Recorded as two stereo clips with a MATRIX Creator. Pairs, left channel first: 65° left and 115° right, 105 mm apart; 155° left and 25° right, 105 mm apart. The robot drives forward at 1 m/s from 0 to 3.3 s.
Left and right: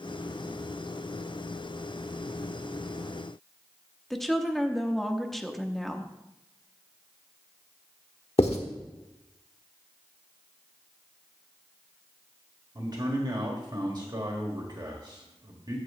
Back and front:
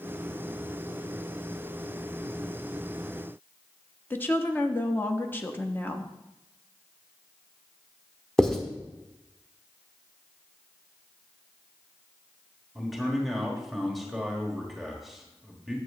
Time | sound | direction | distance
4.1 | a woman speaking | 150° left | 0.8 m
8.4 | writing | 75° left | 1.3 m
12.8 | a man speaking | 110° right | 1.4 m